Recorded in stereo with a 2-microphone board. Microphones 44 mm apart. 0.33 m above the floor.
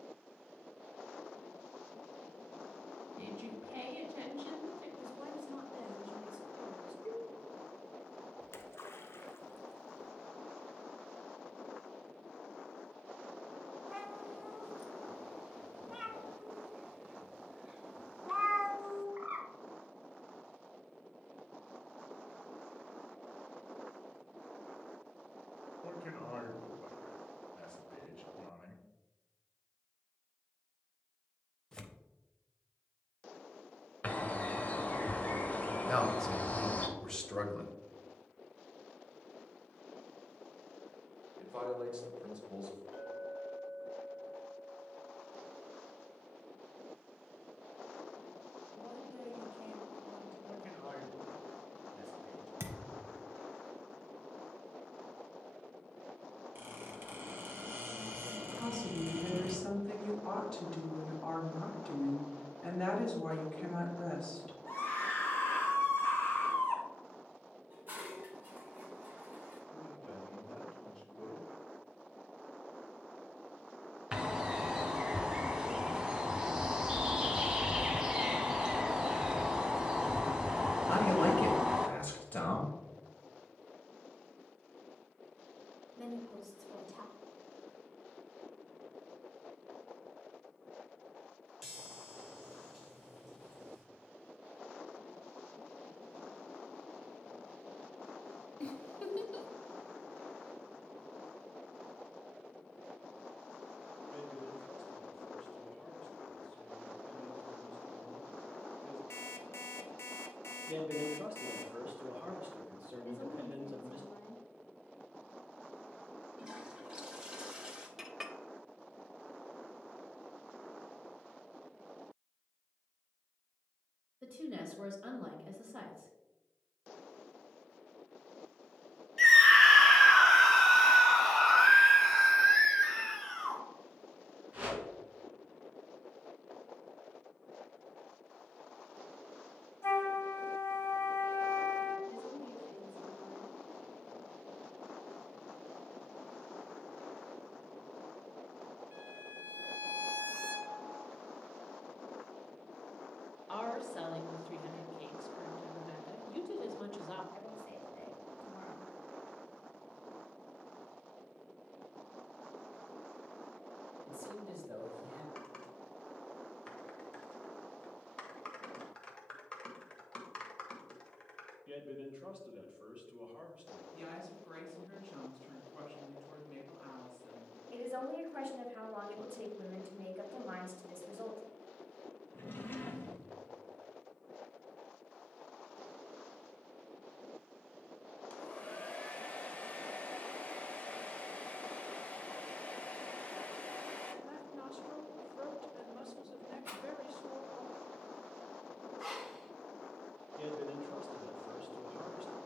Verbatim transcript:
Did you pay attention? If his wife is not there, we should make suppose. What can I do? Asked the page, yawning. Alex, we're struggling. It violates the principles of... One day you can't... What can I do? Asked the page. Possibly there is something you ought to do and are not doing, and that is why you cannot rest. How do you like it? Asked Tom. Many posts will tell. He had been entrusted at first to a harvester concerning dependence of Mister The two nests were as unlike as the sites. Are selling the three hundred cakes per Rebecca. You did as much as I. I will say it today, tomorrow. It seemed as though if he had. He had been entrusted at first to a harvester. The eyes of Grace and her chums turned questioningly toward Mabel Allison. It is only a question of how long it will take women to make up their minds to this result. He had been entrusted at first to a harvester.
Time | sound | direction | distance
3.2 | a woman speaking | 50° right (ahead or behind) | 2.5 m
5.0 | a woman speaking | 25° right (ahead or behind) | 1.3 m
7.0 | a cowbell | 60° left (ahead or behind) | 0.8 m
8.4 | a splash | 70° left (ahead or behind) | 0.7 m
13.9 | a cat meowing | 15° right (ahead or behind) | 1.1 m
19.2 | a bird | 50° right (ahead or behind) | 0.8 m
25.8 | a man speaking | 20° left (ahead or behind) | 1.2 m
31.7 | tearing paper | 15° left (ahead or behind) | 0.7 m
34.0 | a bird | 35° left (ahead or behind) | 0.9 m
35.9 | a man speaking | 15° left (ahead or behind) | 1.2 m
41.4 | a man speaking | 25° right (ahead or behind) | 1.4 m
42.9 | a clink | 30° right (ahead or behind) | 2 m
48.7 | a woman speaking | 40° right (ahead or behind) | 2 m
50.5 | a man speaking | 5° left (ahead or behind) | 0.9 m
52.6 | a thud | 65° right (ahead or behind) | 1.0 m
56.5 | a squeak | 50° right (ahead or behind) | 1.5 m
58.6 | a woman speaking | 10° left (ahead or behind) | 2.5 m
64.7 | a scream | 40° left (ahead or behind) | 1.8 m
67.7 | dishes clattering | 40° right (ahead or behind) | 1.5 m
69.7 | a man speaking | 5° left (ahead or behind) | 3 m
74.1 | a bird | 15° right (ahead or behind) | 1.0 m
80.9 | a man speaking | 35° left (ahead or behind) | 1.3 m
86.0 | a woman speaking | centre (ahead or behind) | 1.3 m
91.6 | a chime | centre (ahead or behind) | 1.9 m
98.6 | a giggle | 25° left (ahead or behind) | 0.9 m
104.1 | a man speaking | 10° left (ahead or behind) | 3 m
109.1 | an alarm clock | 75° left (ahead or behind) | 0.8 m
110.7 | a man speaking | 30° right (ahead or behind) | 1.2 m
113.0 | a woman speaking | 55° left (ahead or behind) | 1.7 m
116.4 | a toilet flushing | 20° right (ahead or behind) | 1.2 m
118.0 | a clink | 10° right (ahead or behind) | 0.7 m
124.2 | a woman speaking | 35° right (ahead or behind) | 1.3 m
129.2 | a scream | 5° left (ahead or behind) | 1.3 m
134.5 | a whoosh | 30° right (ahead or behind) | 2 m
139.8 | a flute | 65° left (ahead or behind) | 1.1 m
142.1 | a woman speaking | 55° left (ahead or behind) | 2 m
148.9 | a violin | 50° right (ahead or behind) | 0.9 m
153.5 | a woman speaking | 10° left (ahead or behind) | 0.9 m
157.3 | a woman speaking | 40° left (ahead or behind) | 1.9 m
164.1 | a man speaking | 45° right (ahead or behind) | 1.9 m
165.3 | typing on a keyboard | 20° left (ahead or behind) | 1.2 m
171.7 | a man speaking | 30° right (ahead or behind) | 1.4 m
173.9 | a woman speaking | 10° left (ahead or behind) | 3 m
177.7 | a woman speaking | 50° right (ahead or behind) | 1.5 m
182.3 | a drawer | 50° left (ahead or behind) | 1.2 m
188.3 | a hair dryer | 30° left (ahead or behind) | 0.7 m
194.2 | a woman speaking | 15° right (ahead or behind) | 0.9 m
196.7 | a rattle | 45° right (ahead or behind) | 2.5 m
199.0 | breathing | 5° right (ahead or behind) | 1.1 m
200.4 | a man speaking | 20° right (ahead or behind) | 1.0 m